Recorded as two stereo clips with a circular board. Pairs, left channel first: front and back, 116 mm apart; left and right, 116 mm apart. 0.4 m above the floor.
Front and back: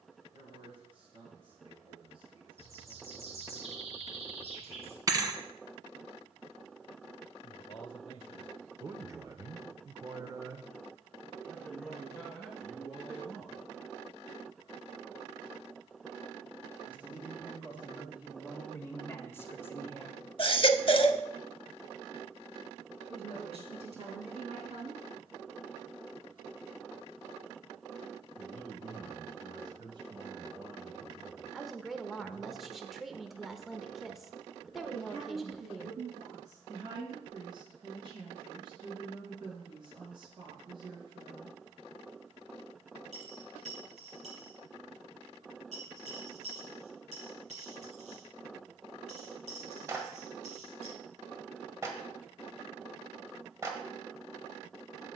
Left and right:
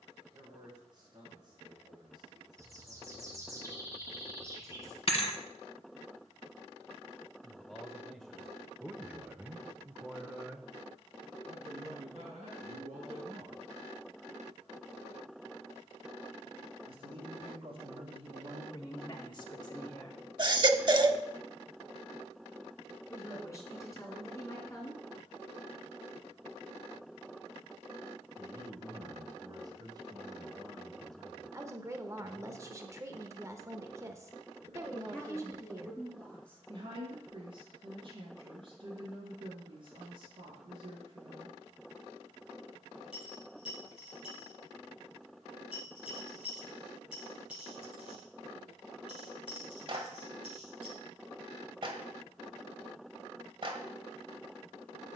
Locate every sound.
0.3 s a man speaking: 145° right, 4 m
2.6 s a bird: 155° right, 3 m
5.1 s a thud: 120° left, 1.0 m
7.4 s a man speaking: 10° left, 1.4 m
8.8 s a man speaking: 155° right, 0.8 m
11.4 s a man speaking: 100° right, 5.5 m
16.9 s a man speaking: 105° right, 2.5 m
18.7 s a man speaking: 60° left, 1.4 m
20.4 s a baby crying: 40° right, 0.6 m
23.1 s a woman speaking: 150° left, 3.5 m
28.4 s a man speaking: 140° right, 1.9 m
31.5 s a woman speaking: 95° right, 1.0 m
34.9 s a woman speaking: 170° left, 6 m
36.7 s a woman speaking: 135° right, 5.5 m
43.1 s a dropped coin: 170° right, 5 m
49.9 s a clap: 120° right, 1.6 m